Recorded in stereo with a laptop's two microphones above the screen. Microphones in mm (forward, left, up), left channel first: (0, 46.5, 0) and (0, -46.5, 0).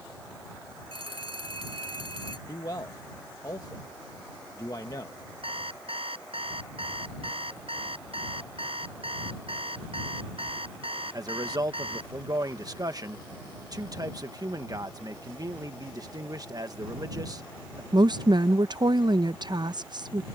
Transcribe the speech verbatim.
Be well. Also, do I know? As a result of the foregoing discussion, two types of human gods may conveniently be distinguished as the religious. Most men were toiling at tasks with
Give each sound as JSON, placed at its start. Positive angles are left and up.
{"t": 0.9, "sound": "a phone ringing", "side_deg": -80}
{"t": 2.5, "sound": "a man speaking", "side_deg": 45}
{"t": 5.4, "sound": "an alarm clock", "side_deg": -85}
{"t": 11.1, "sound": "a man speaking", "side_deg": -40}
{"t": 17.9, "sound": "a woman speaking", "side_deg": -50}